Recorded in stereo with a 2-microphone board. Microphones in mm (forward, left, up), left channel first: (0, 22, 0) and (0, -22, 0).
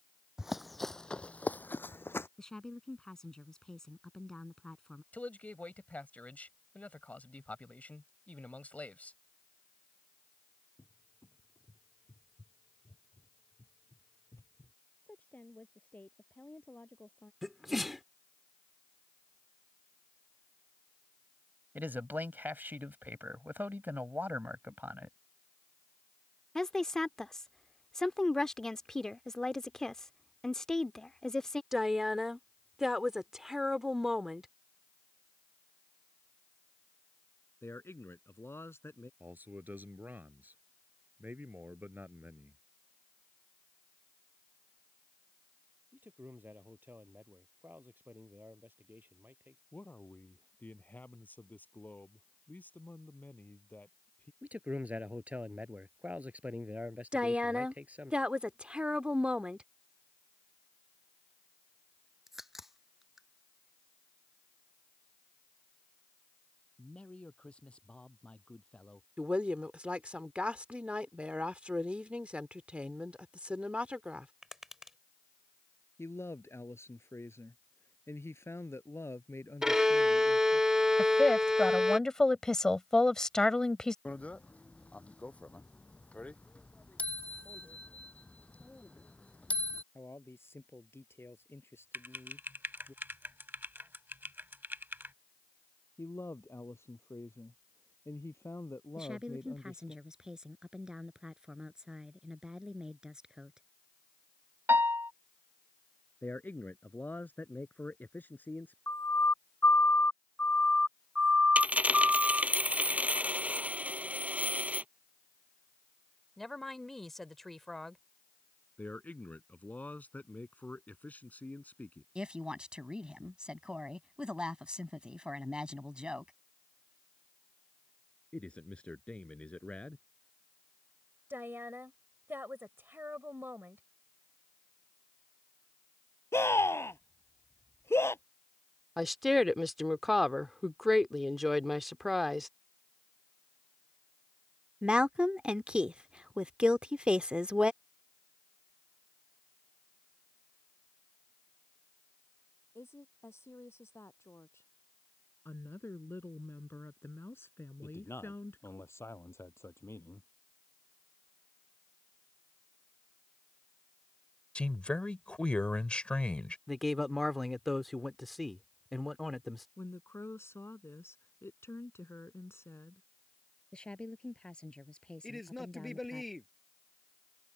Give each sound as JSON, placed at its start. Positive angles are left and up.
{"t": 0.4, "sound": "running footsteps", "side_deg": -10}
{"t": 2.4, "sound": "a woman speaking", "side_deg": 15}
{"t": 5.1, "sound": "a man speaking", "side_deg": 40}
{"t": 10.8, "sound": "a cupboard door", "side_deg": 85}
{"t": 15.0, "sound": "a woman speaking", "side_deg": 35}
{"t": 17.4, "sound": "a sneeze", "side_deg": -5}
{"t": 21.8, "sound": "a man speaking", "side_deg": -45}
{"t": 26.6, "sound": "a woman speaking", "side_deg": 15}
{"t": 31.7, "sound": "a woman speaking", "side_deg": -10}
{"t": 37.6, "sound": "a man speaking", "side_deg": 75}
{"t": 39.2, "sound": "a man speaking", "side_deg": -45}
{"t": 45.9, "sound": "a man speaking", "side_deg": -45}
{"t": 49.7, "sound": "a man speaking", "side_deg": 40}
{"t": 54.4, "sound": "a man speaking", "side_deg": -35}
{"t": 57.1, "sound": "a woman speaking", "side_deg": -25}
{"t": 62.3, "sound": "a crack", "side_deg": -10}
{"t": 66.8, "sound": "a man speaking", "side_deg": 25}
{"t": 69.2, "sound": "a woman speaking", "side_deg": -25}
{"t": 74.4, "sound": "tapping", "side_deg": -10}
{"t": 76.0, "sound": "a man speaking", "side_deg": 80}
{"t": 79.6, "sound": "a violin", "side_deg": -10}
{"t": 81.0, "sound": "a woman speaking", "side_deg": 15}
{"t": 84.0, "sound": "a bicycle bell", "side_deg": 30}
{"t": 90.0, "sound": "a man speaking", "side_deg": 65}
{"t": 91.9, "sound": "typing on a keyboard", "side_deg": -50}
{"t": 96.0, "sound": "a man speaking", "side_deg": 85}
{"t": 99.0, "sound": "a woman speaking", "side_deg": -15}
{"t": 104.7, "sound": "a piano", "side_deg": -65}
{"t": 106.2, "sound": "a man speaking", "side_deg": 45}
{"t": 108.9, "sound": "a siren", "side_deg": 70}
{"t": 111.5, "sound": "a dropped coin", "side_deg": -35}
{"t": 116.4, "sound": "a woman speaking", "side_deg": 10}
{"t": 118.8, "sound": "a man speaking", "side_deg": 40}
{"t": 122.2, "sound": "a woman speaking", "side_deg": -25}
{"t": 128.3, "sound": "a man speaking", "side_deg": 30}
{"t": 131.3, "sound": "a woman speaking", "side_deg": -55}
{"t": 136.3, "sound": "a scream", "side_deg": 80}
{"t": 139.0, "sound": "a woman speaking", "side_deg": 0}
{"t": 144.8, "sound": "a woman speaking", "side_deg": -20}
{"t": 152.8, "sound": "a woman speaking", "side_deg": 80}
{"t": 155.4, "sound": "a woman speaking", "side_deg": 65}
{"t": 157.8, "sound": "a man speaking", "side_deg": 85}
{"t": 164.6, "sound": "a man speaking", "side_deg": 25}
{"t": 166.7, "sound": "a man speaking", "side_deg": 0}
{"t": 169.8, "sound": "a woman speaking", "side_deg": 75}
{"t": 173.7, "sound": "a woman speaking", "side_deg": 25}
{"t": 175.2, "sound": "a man speaking", "side_deg": 0}